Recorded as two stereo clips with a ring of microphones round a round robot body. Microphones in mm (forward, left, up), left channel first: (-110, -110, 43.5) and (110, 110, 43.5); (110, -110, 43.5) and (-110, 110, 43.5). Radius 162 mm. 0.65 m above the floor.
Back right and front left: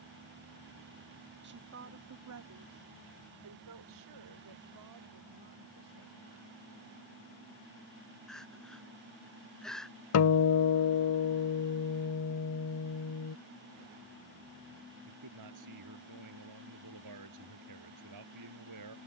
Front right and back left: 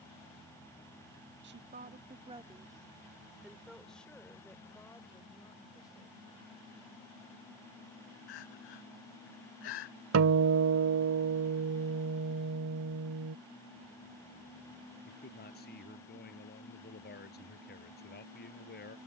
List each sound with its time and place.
1.4 s a woman speaking: 90° left; by 6.5 s 30° left
8.3 s crying: 45° right
10.1 s a guitar: straight behind
15.1 s a man speaking: 15° left